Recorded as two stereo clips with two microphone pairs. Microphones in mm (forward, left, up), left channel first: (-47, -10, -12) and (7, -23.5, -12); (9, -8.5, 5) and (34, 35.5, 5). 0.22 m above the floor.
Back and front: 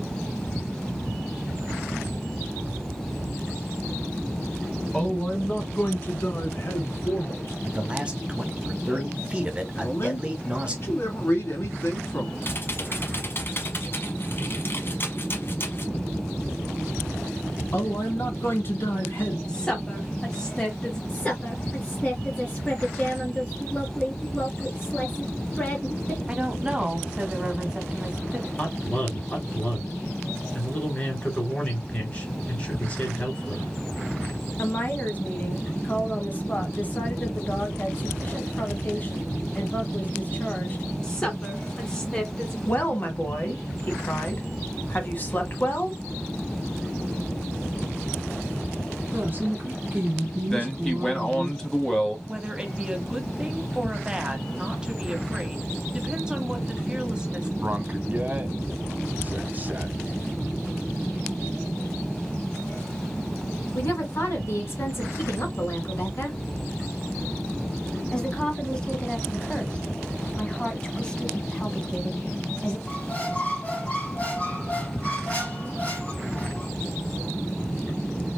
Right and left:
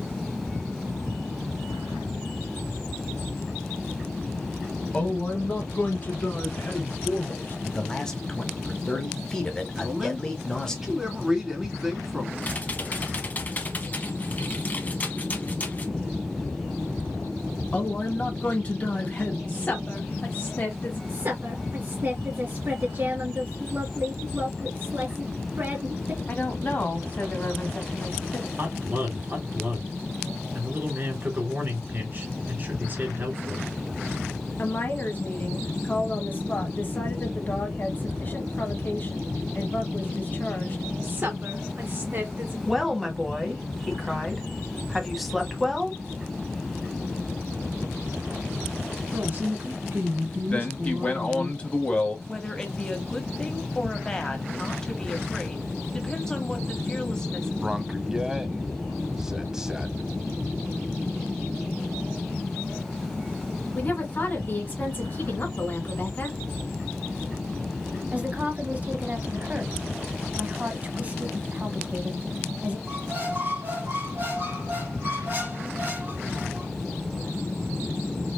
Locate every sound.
4.9 s a man speaking: 145° right, 1.2 m; by 7.5 s 165° right, 2.5 m
7.7 s a man speaking: 60° right, 1.3 m
9.8 s a man speaking: 140° left, 2.5 m
12.4 s typing on a keyboard: 165° right, 1.1 m
17.7 s a man speaking: 175° right, 2 m
19.5 s a woman speaking: 130° right, 1.8 m
21.1 s a woman speaking: 100° left, 2.5 m
26.3 s a woman speaking: 80° right, 1.7 m
28.6 s a man speaking: 105° left, 3 m
34.6 s a woman speaking: 150° right, 1.5 m
41.0 s a woman speaking: 95° left, 2.5 m
42.7 s a woman speaking: 145° left, 1.6 m
49.1 s a woman speaking: 20° left, 1.9 m
50.5 s a man speaking: 130° right, 1.4 m
52.3 s a woman speaking: 65° right, 1.1 m
57.6 s a man speaking: 5° right, 1.0 m
63.8 s a woman speaking: 165° right, 2.5 m
68.1 s a woman speaking: 105° left, 1.3 m
72.9 s a squeak: 110° left, 3 m